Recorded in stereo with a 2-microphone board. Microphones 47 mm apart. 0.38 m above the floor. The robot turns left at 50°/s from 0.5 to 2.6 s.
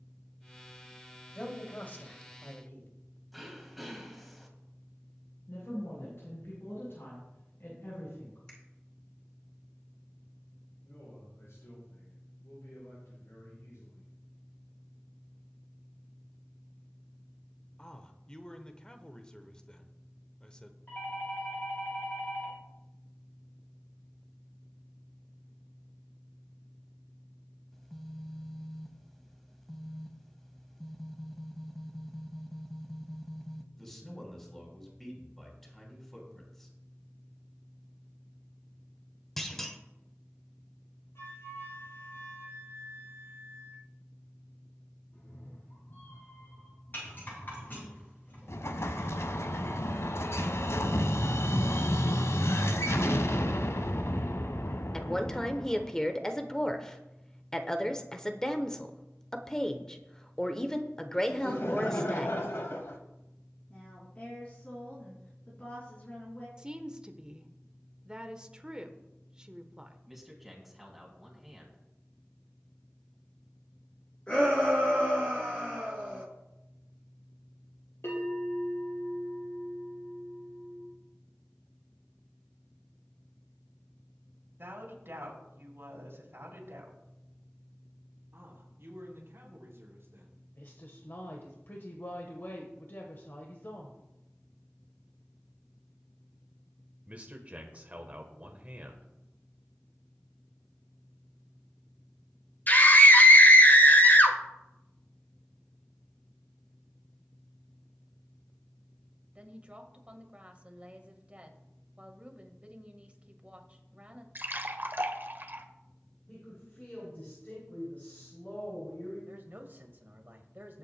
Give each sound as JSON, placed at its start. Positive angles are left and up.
{"t": 1.4, "sound": "a man speaking", "azimuth_deg": 155, "distance_m": 2.5}
{"t": 3.3, "sound": "throat clearing", "side_deg": 0, "distance_m": 1.9}
{"t": 5.5, "sound": "a woman speaking", "side_deg": 55, "distance_m": 7.0}
{"t": 8.5, "sound": "a finger snap", "side_deg": 15, "distance_m": 4.5}
{"t": 10.8, "sound": "a man speaking", "side_deg": 65, "distance_m": 7.0}
{"t": 17.8, "sound": "a man speaking", "side_deg": 15, "distance_m": 0.9}
{"t": 20.9, "sound": "a doorbell", "side_deg": 40, "distance_m": 6.0}
{"t": 27.7, "sound": "a phone buzzing", "side_deg": 5, "distance_m": 0.9}
{"t": 33.8, "sound": "a man speaking", "side_deg": 5, "distance_m": 3.5}
{"t": 39.4, "sound": "a clunk", "side_deg": 5, "distance_m": 1.2}
{"t": 41.1, "sound": "a flute", "side_deg": 65, "distance_m": 3.0}
{"t": 45.1, "sound": "a cat meowing", "side_deg": 50, "distance_m": 3.0}
{"t": 46.9, "sound": "a rattle", "side_deg": 45, "distance_m": 7.0}
{"t": 48.5, "sound": "an explosion", "side_deg": 75, "distance_m": 0.9}
{"t": 54.9, "sound": "a woman speaking", "side_deg": 10, "distance_m": 0.9}
{"t": 61.3, "sound": "laughter", "side_deg": 65, "distance_m": 1.7}
{"t": 63.7, "sound": "a woman speaking", "side_deg": 25, "distance_m": 4.0}
{"t": 66.6, "sound": "a woman speaking", "side_deg": -20, "distance_m": 1.0}
{"t": 70.1, "sound": "a man speaking", "side_deg": -5, "distance_m": 3.0}
{"t": 74.3, "sound": "a shout", "side_deg": 20, "distance_m": 4.5}
{"t": 78.0, "sound": "a bell", "side_deg": 60, "distance_m": 5.5}
{"t": 84.6, "sound": "a woman speaking", "side_deg": -55, "distance_m": 3.5}
{"t": 88.3, "sound": "a man speaking", "side_deg": -50, "distance_m": 6.0}
{"t": 90.5, "sound": "a woman speaking", "side_deg": 50, "distance_m": 1.4}
{"t": 97.1, "sound": "a man speaking", "side_deg": -30, "distance_m": 1.2}
{"t": 102.7, "sound": "a scream", "side_deg": 40, "distance_m": 1.3}
{"t": 109.3, "sound": "a woman speaking", "side_deg": -25, "distance_m": 1.6}
{"t": 114.3, "sound": "a splash", "side_deg": -45, "distance_m": 0.8}
{"t": 116.3, "sound": "a woman speaking", "side_deg": 35, "distance_m": 6.0}
{"t": 119.3, "sound": "a man speaking", "side_deg": -45, "distance_m": 1.7}